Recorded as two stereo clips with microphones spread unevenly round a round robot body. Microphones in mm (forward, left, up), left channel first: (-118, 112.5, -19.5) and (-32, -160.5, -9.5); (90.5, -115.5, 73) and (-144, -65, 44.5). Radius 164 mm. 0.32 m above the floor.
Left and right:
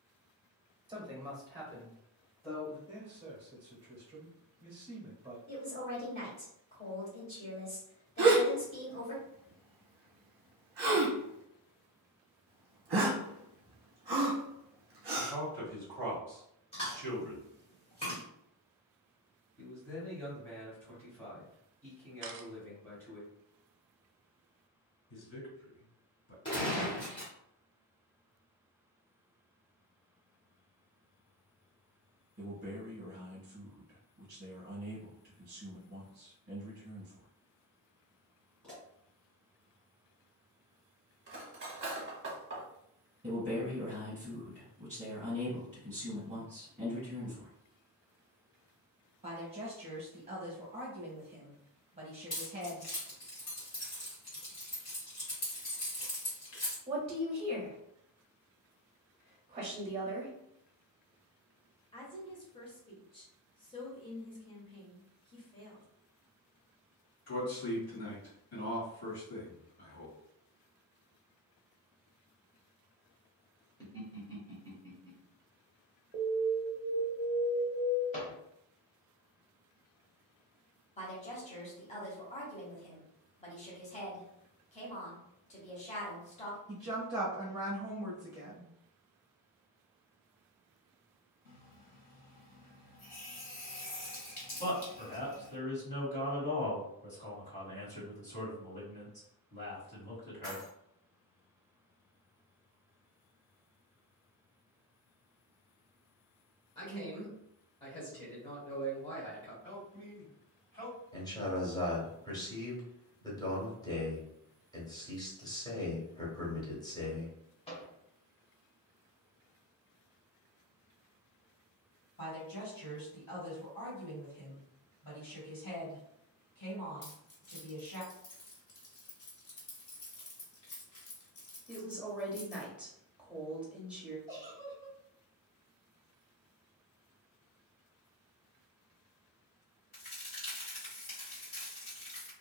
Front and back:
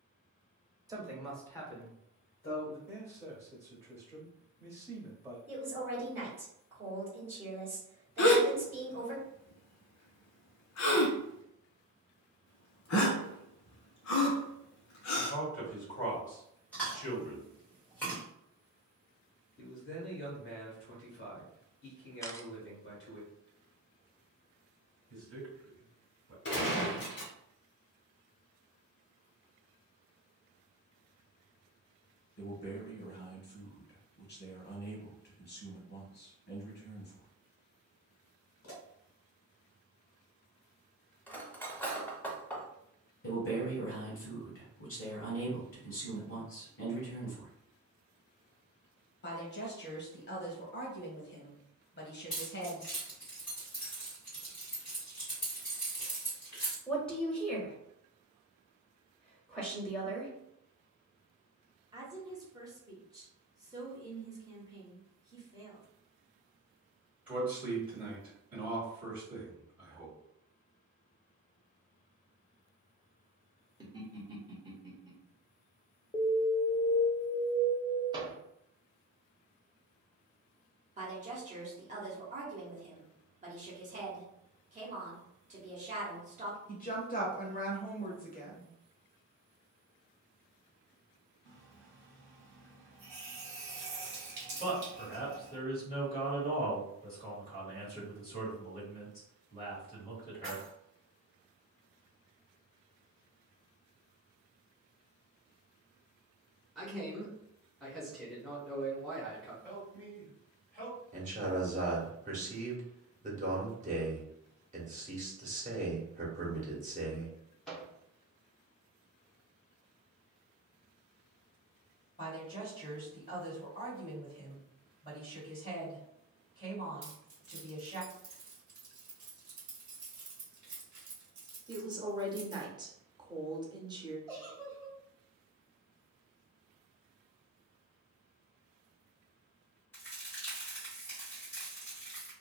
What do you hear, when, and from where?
0.9 s a man speaking: 140° right, 1.0 m; by 2.8 s 25° left, 1.2 m
2.9 s a man speaking: 135° right, 0.9 m
5.5 s a woman speaking: 120° left, 1.5 m
8.2 s a gasp: 20° right, 0.9 m
15.2 s a man speaking: 30° left, 1.7 m
16.7 s chewing: 80° left, 1.6 m
19.6 s a man speaking: 25° left, 1.2 m
22.2 s a camera shutter: 95° right, 0.6 m
25.1 s a man speaking: 140° left, 1.7 m
26.4 s a gunshot: 35° left, 1.2 m
32.4 s a man speaking: 30° right, 0.9 m
38.6 s a pop: 20° left, 1.1 m
41.3 s cutlery clinking: 100° right, 0.8 m
43.2 s a man speaking: 5° right, 1.9 m
49.2 s a woman speaking: 10° right, 1.0 m
52.3 s keys jangling: 65° left, 1.9 m
56.9 s a woman speaking: 110° right, 0.8 m
61.9 s a woman speaking: 145° left, 0.9 m
67.3 s a man speaking: 90° left, 1.7 m
73.8 s laughter: 160° left, 1.2 m
76.1 s an alarm: 55° right, 0.6 m
78.1 s a microwave: 135° left, 0.7 m
81.0 s a woman speaking: 155° left, 1.1 m
86.7 s a woman speaking: 5° right, 0.9 m
91.5 s a running tap: 160° left, 1.2 m
94.6 s a man speaking: 50° left, 1.9 m
100.4 s keys jangling: 65° left, 1.9 m
106.8 s a man speaking: 100° left, 0.8 m
109.6 s a man speaking: 75° left, 2.0 m
111.1 s a man speaking: 170° left, 1.2 m
117.7 s a microwave: 90° left, 0.9 m
122.2 s a woman speaking: 65° left, 1.9 m
127.0 s keys jangling: 140° left, 1.6 m
131.7 s a woman speaking: 155° right, 0.9 m
134.3 s a giggle: 130° left, 1.6 m
139.9 s a crack: 75° left, 1.8 m